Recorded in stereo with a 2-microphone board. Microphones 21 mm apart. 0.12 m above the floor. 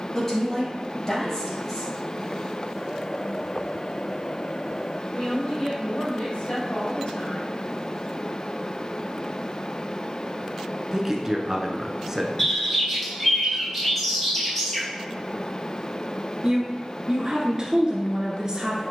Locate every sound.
0.1 s a woman speaking: 20° left (ahead or behind), 4 m
5.1 s a woman speaking: 50° left (ahead or behind), 4 m
10.9 s a man speaking: 25° right (ahead or behind), 1.3 m
12.4 s a bird: 10° left (ahead or behind), 3.5 m
16.4 s a woman speaking: 25° right (ahead or behind), 1.5 m